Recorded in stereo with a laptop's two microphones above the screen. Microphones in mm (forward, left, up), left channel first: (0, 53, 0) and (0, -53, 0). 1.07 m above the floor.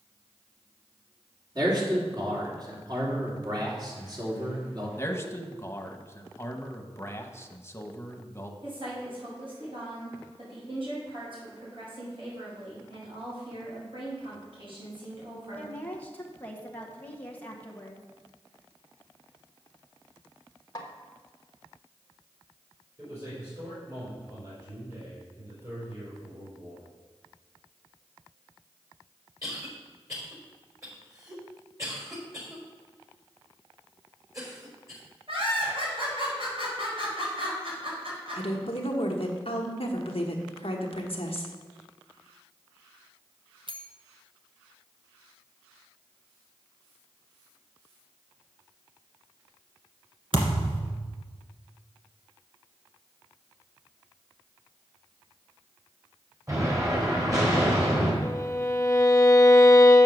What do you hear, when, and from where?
1.6 s a man speaking: 40° right (ahead or behind), 3 m
5.0 s a man speaking: 25° left (ahead or behind), 1.3 m
8.6 s a woman speaking: 55° right (ahead or behind), 5 m
15.5 s a woman speaking: 15° left (ahead or behind), 1.2 m
20.8 s a snare drum: 40° left (ahead or behind), 1.2 m
23.0 s a man speaking: 40° right (ahead or behind), 4 m
29.4 s a cough: 35° right (ahead or behind), 4 m
35.3 s laughter: 60° right (ahead or behind), 4.5 m
38.3 s a woman speaking: 60° left (ahead or behind), 1.3 m
43.7 s a bell: 50° right (ahead or behind), 0.9 m
50.3 s a thud: 55° right (ahead or behind), 1.8 m
56.5 s an explosion: 30° right (ahead or behind), 4 m
58.2 s a violin: 30° left (ahead or behind), 0.6 m